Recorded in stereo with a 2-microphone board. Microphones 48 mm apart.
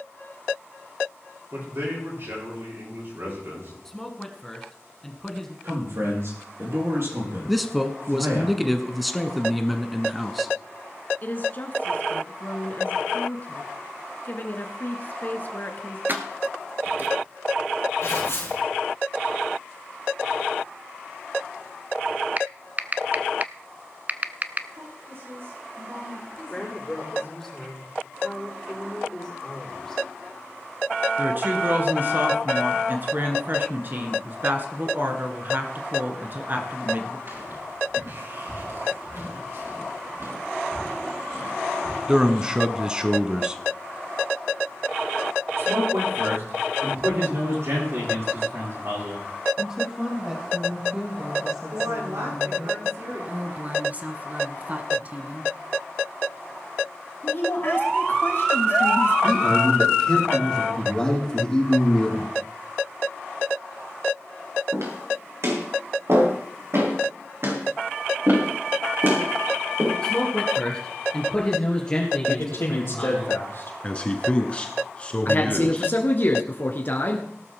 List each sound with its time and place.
1.5 s a man speaking: 60° right (ahead or behind), 8.5 m
3.9 s a man speaking: 5° left (ahead or behind), 1.8 m
5.6 s a man speaking: 65° right (ahead or behind), 5 m
7.5 s a man speaking: centre (ahead or behind), 1.1 m
11.2 s a woman speaking: 40° left (ahead or behind), 1.4 m
16.1 s keys jangling: 45° right (ahead or behind), 1.4 m
18.0 s tearing paper: 60° left (ahead or behind), 3.5 m
22.4 s typing on a keyboard: 35° right (ahead or behind), 0.5 m
24.7 s a woman speaking: 55° right (ahead or behind), 9.5 m
26.5 s a woman speaking: 5° left (ahead or behind), 7.5 m
31.2 s a woman speaking: 45° right (ahead or behind), 2 m
37.3 s footsteps: 45° right (ahead or behind), 8 m; by 42.0 s 70° right (ahead or behind), 9 m
42.1 s a man speaking: 20° right (ahead or behind), 1.1 m
45.6 s a man speaking: 65° right (ahead or behind), 7.5 m
49.6 s a woman speaking: 15° right (ahead or behind), 4.5 m
51.7 s a woman speaking: 75° right (ahead or behind), 8 m
53.3 s a woman speaking: 35° right (ahead or behind), 1.2 m
57.2 s a woman speaking: 55° left (ahead or behind), 5.5 m
59.2 s a man speaking: 10° left (ahead or behind), 6.5 m
64.7 s footsteps: 70° right (ahead or behind), 5.5 m; by 69.9 s 40° right (ahead or behind), 5.5 m
70.0 s a man speaking: 20° left (ahead or behind), 2.5 m
72.2 s a man speaking: 50° left (ahead or behind), 4.5 m
73.8 s a man speaking: 20° left (ahead or behind), 1.5 m
75.2 s a man speaking: 40° left (ahead or behind), 1.6 m